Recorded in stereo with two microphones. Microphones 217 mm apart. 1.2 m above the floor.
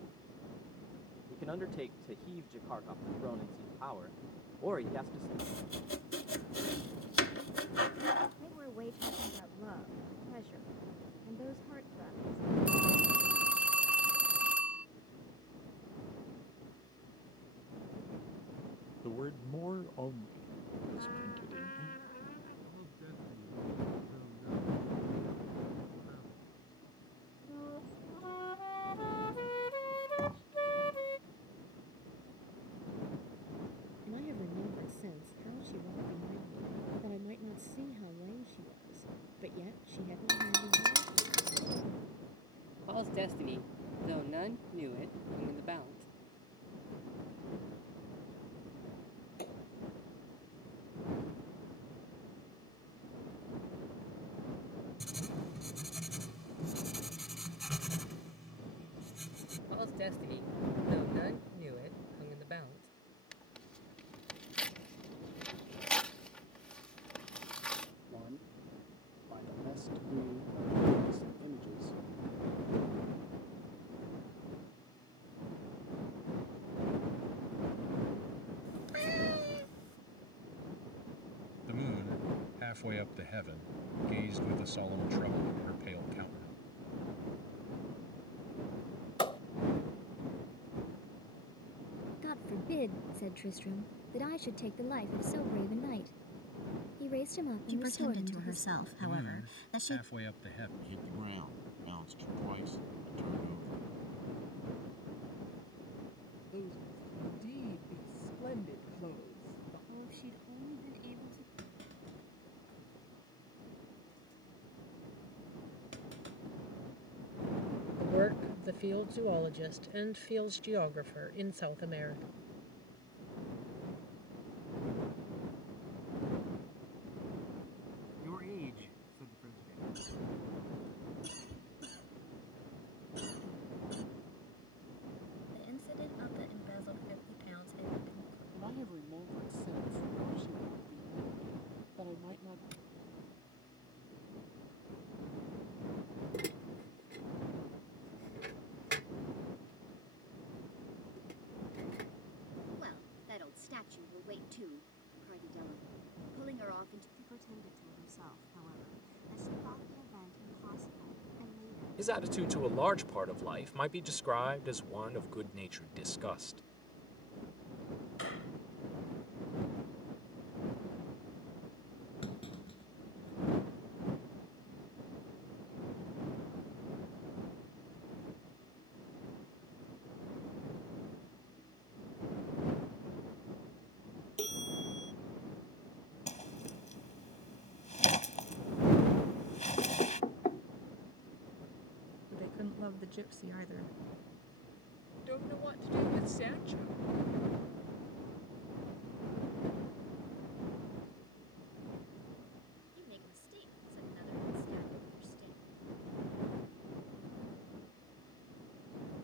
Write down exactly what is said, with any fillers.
He can undertake to heave Jakark off the throne and seize power, or he has to sleep. They were away talking about love, pleasure, and those heart throbs. The word more only is printed in ink. And I have remembered since how she walked behind me, that I might not see how lame she was, but yet she had no hand in her. Paul's destiny, though none knew it, hung in the balance. Paul's destiny, though none knew it, hung in the balance. One, find the best view of recent images. The moon, halfway up the heaven, gazed with a solemn trouble in her pale countenance. God forbid, said Tristram, that I should take the life of so brave a knight. He raised him up and she restored him to, to herself, his... however, mm. that she... halfway up the heaven, hit the ground, bounced twice, and turned over. Those must indeed be splendid clothes. Oh, if she'd only been able to... The work of the field zoologist and field geographer in South America. Your age, said the president. The incident of the embezzled fifty pounds had been concluded. And I have remembered since how she walked behind me, that I might not... statue will wait too, cried Adela, pulling her off into... She pretended to herself, however, that she thought the event impossible, and later... His attitude to a large part of life might be described as one of good-natured disgust. Love the gypsy either. Don't know what to do with Sancho. You make a mistake, said another, stabbing with her stick.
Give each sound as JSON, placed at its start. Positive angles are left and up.
{"t": 1.3, "sound": "a man speaking", "side_deg": -5}
{"t": 5.4, "sound": "chopping", "side_deg": 80}
{"t": 8.4, "sound": "a woman speaking", "side_deg": -5}
{"t": 12.7, "sound": "a phone ringing", "side_deg": -5}
{"t": 19.0, "sound": "a man speaking", "side_deg": 25}
{"t": 21.0, "sound": "a trumpet", "side_deg": 45}
{"t": 22.6, "sound": "a man speaking", "side_deg": -75}
{"t": 27.5, "sound": "a flute", "side_deg": 20}
{"t": 30.2, "sound": "knocking", "side_deg": -15}
{"t": 34.1, "sound": "a woman speaking", "side_deg": -35}
{"t": 40.3, "sound": "breaking glass", "side_deg": -20}
{"t": 42.9, "sound": "a man speaking", "side_deg": -35}
{"t": 49.4, "sound": "a thud", "side_deg": 45}
{"t": 55.0, "sound": "writing", "side_deg": 0}
{"t": 59.7, "sound": "a man speaking", "side_deg": -55}
{"t": 63.3, "sound": "tearing paper", "side_deg": 5}
{"t": 68.1, "sound": "a man speaking", "side_deg": -25}
{"t": 78.7, "sound": "a cat meowing", "side_deg": -80}
{"t": 81.7, "sound": "a man speaking", "side_deg": -50}
{"t": 89.2, "sound": "a thud", "side_deg": 25}
{"t": 92.2, "sound": "a woman speaking", "side_deg": 45}
{"t": 97.7, "sound": "a woman speaking", "side_deg": 75}
{"t": 99.0, "sound": "a man speaking", "side_deg": 65}
{"t": 100.8, "sound": "a man speaking", "side_deg": -30}
{"t": 106.5, "sound": "a woman speaking", "side_deg": 45}
{"t": 109.9, "sound": "a woman speaking", "side_deg": -45}
{"t": 111.6, "sound": "a clunk", "side_deg": -60}
{"t": 118.0, "sound": "a woman speaking", "side_deg": -50}
{"t": 128.2, "sound": "a man speaking", "side_deg": -10}
{"t": 129.9, "sound": "a cough", "side_deg": -50}
{"t": 135.5, "sound": "a woman speaking", "side_deg": 70}
{"t": 138.5, "sound": "a woman speaking", "side_deg": -25}
{"t": 142.7, "sound": "tapping", "side_deg": -65}
{"t": 146.3, "sound": "dishes clattering", "side_deg": -55}
{"t": 152.8, "sound": "a woman speaking", "side_deg": -60}
{"t": 157.2, "sound": "a woman speaking", "side_deg": -10}
{"t": 162.0, "sound": "a man speaking", "side_deg": 0}
{"t": 168.2, "sound": "a gunshot", "side_deg": 85}
{"t": 172.2, "sound": "a clunk", "side_deg": 25}
{"t": 184.4, "sound": "a bell", "side_deg": -35}
{"t": 186.3, "sound": "a whoosh", "side_deg": 35}
{"t": 189.8, "sound": "knocking", "side_deg": 40}
{"t": 192.3, "sound": "a woman speaking", "side_deg": -75}
{"t": 195.3, "sound": "a woman speaking", "side_deg": 65}
{"t": 202.9, "sound": "a woman speaking", "side_deg": -85}